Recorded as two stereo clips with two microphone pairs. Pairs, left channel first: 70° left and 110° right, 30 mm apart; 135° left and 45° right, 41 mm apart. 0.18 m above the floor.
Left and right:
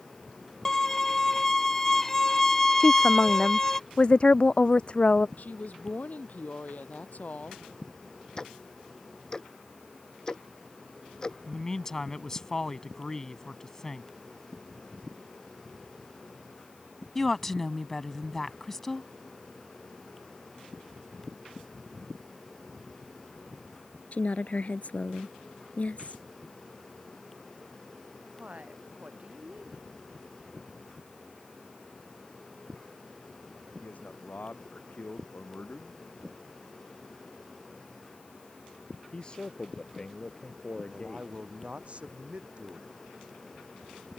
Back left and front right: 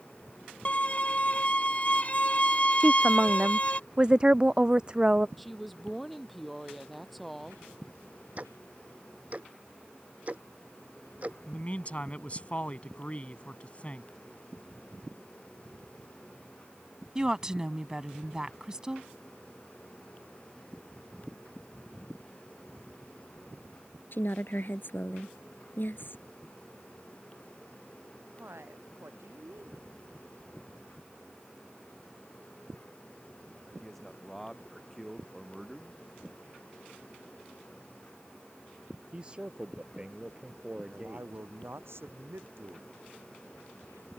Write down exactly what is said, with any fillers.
Chief among them was the terrible overthrow. She was born in Peoria, that's all. In the meantime, it was folly to grieve or to think. You ought to know me better than that, Crystal. She nodded her head slowly. Yes. Why, what do you mean? He has not robbed or killed or murdered? He circled the thing looking for a gate. I will not submit to it.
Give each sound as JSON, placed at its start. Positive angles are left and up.
{"t": 0.7, "sound": "a violin", "azimuth_deg": 135}
{"t": 2.8, "sound": "a woman speaking", "azimuth_deg": 20}
{"t": 5.4, "sound": "a woman speaking", "azimuth_deg": 45}
{"t": 8.4, "sound": "ticking", "azimuth_deg": 5}
{"t": 11.5, "sound": "a man speaking", "azimuth_deg": 130}
{"t": 17.1, "sound": "a woman speaking", "azimuth_deg": 5}
{"t": 24.1, "sound": "a woman speaking", "azimuth_deg": 105}
{"t": 28.4, "sound": "a woman speaking", "azimuth_deg": -65}
{"t": 33.8, "sound": "a man speaking", "azimuth_deg": 45}
{"t": 39.1, "sound": "a man speaking", "azimuth_deg": 15}
{"t": 40.9, "sound": "a man speaking", "azimuth_deg": -60}